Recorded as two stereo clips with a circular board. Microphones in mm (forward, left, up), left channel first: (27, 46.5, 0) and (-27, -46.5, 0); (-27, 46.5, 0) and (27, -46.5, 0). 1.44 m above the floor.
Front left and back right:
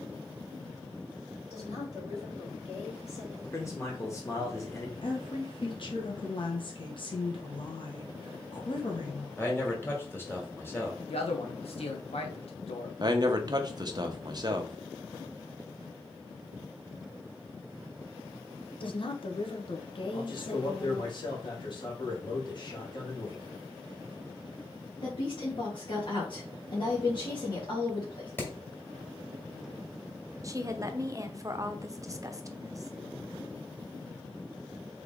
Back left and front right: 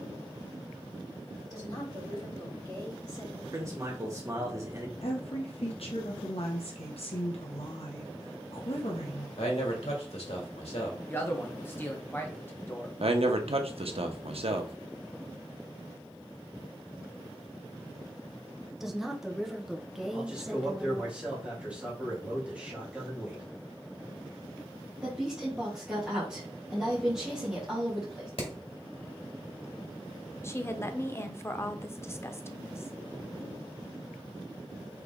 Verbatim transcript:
Does not the river look gay? Said he. Prince Michael smiled his hand. Every feature of the landscape seemed alive, quivering. I never touched the stuff myself. The other one was stealing quietly to the door. I never touched the stuff myself. Does not the river look gay? I'll just go up there myself after supper and load this shotgun and wait. That beast in box got out, and I have been chasing it all over the place. She had let me in for all this disgustingness.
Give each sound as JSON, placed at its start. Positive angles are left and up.
{"t": 1.5, "sound": "a woman speaking", "azimuth_deg": 65, "distance_m": 3.0}
{"t": 3.5, "sound": "a man speaking", "azimuth_deg": 0, "distance_m": 1.6}
{"t": 5.0, "sound": "a woman speaking", "azimuth_deg": 100, "distance_m": 1.0}
{"t": 9.4, "sound": "a man speaking", "azimuth_deg": 130, "distance_m": 1.7}
{"t": 11.1, "sound": "a man speaking", "azimuth_deg": 50, "distance_m": 1.1}
{"t": 13.0, "sound": "a man speaking", "azimuth_deg": -75, "distance_m": 0.8}
{"t": 18.8, "sound": "a woman speaking", "azimuth_deg": 25, "distance_m": 0.8}
{"t": 20.1, "sound": "a man speaking", "azimuth_deg": 20, "distance_m": 1.7}
{"t": 25.0, "sound": "a woman speaking", "azimuth_deg": 20, "distance_m": 1.7}
{"t": 28.4, "sound": "hammering", "azimuth_deg": 130, "distance_m": 1.8}
{"t": 30.4, "sound": "a woman speaking", "azimuth_deg": -175, "distance_m": 0.6}